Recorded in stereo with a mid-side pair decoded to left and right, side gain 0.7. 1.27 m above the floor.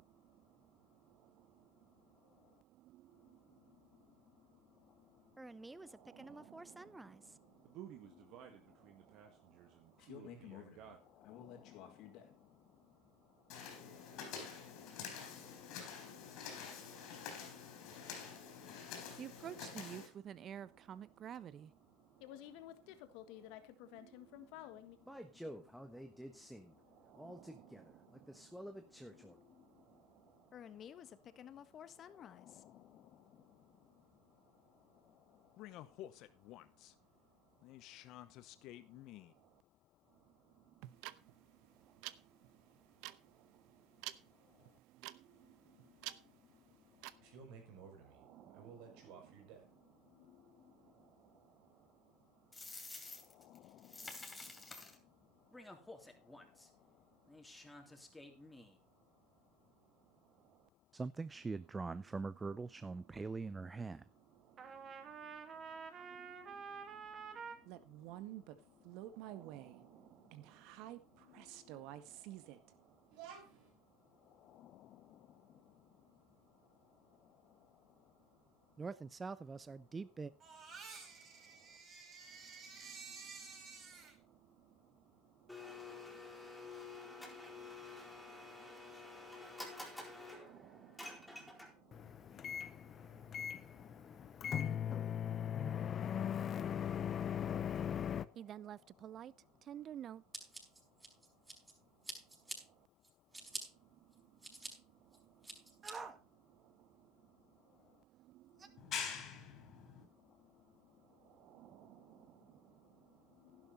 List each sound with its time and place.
5.4 s a woman speaking: 5° right, 0.8 m
7.7 s a man speaking: 55° right, 1.8 m
10.0 s a man speaking: 60° left, 3.5 m
13.5 s footsteps: 65° left, 4 m
19.2 s a woman speaking: 40° right, 1.1 m
22.2 s a woman speaking: 70° left, 1.5 m
25.1 s a man speaking: straight ahead, 1.3 m
30.5 s a woman speaking: 40° left, 1.3 m
35.6 s a man speaking: 60° left, 0.9 m
40.8 s ticking: 70° right, 0.8 m
47.2 s a man speaking: 70° right, 6.5 m
52.5 s a dropped coin: 15° left, 2.5 m
55.5 s a man speaking: 10° left, 3.5 m
60.9 s a man speaking: 15° right, 0.5 m
64.6 s a trumpet: 35° right, 2 m
67.7 s a woman speaking: 65° right, 1.8 m
73.1 s a child speaking: 65° right, 6 m
78.8 s a man speaking: 15° right, 0.7 m
80.4 s a baby crying: 40° right, 5.5 m
85.5 s a blender: 5° left, 4.5 m
91.9 s a microwave: 40° left, 0.7 m
98.3 s a woman speaking: 40° right, 0.5 m
100.3 s scissors: 10° right, 5.5 m
105.8 s a shout: 20° right, 2 m
108.8 s a clap: 45° left, 4 m